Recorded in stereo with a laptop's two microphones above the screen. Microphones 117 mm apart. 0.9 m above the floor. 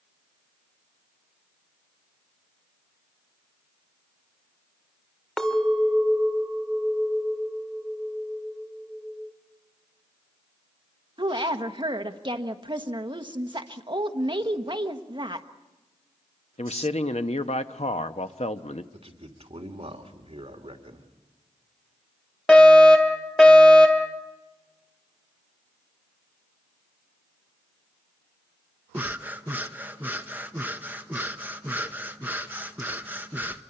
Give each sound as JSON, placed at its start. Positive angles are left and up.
{"t": 5.4, "sound": "a clink", "side_deg": 5, "distance_m": 1.9}
{"t": 11.2, "sound": "a woman speaking", "side_deg": -40, "distance_m": 1.3}
{"t": 16.6, "sound": "a man speaking", "side_deg": 70, "distance_m": 0.8}
{"t": 18.9, "sound": "a man speaking", "side_deg": -55, "distance_m": 2.5}
{"t": 22.5, "sound": "a fire alarm", "side_deg": 10, "distance_m": 1.7}
{"t": 28.9, "sound": "breathing", "side_deg": -15, "distance_m": 1.0}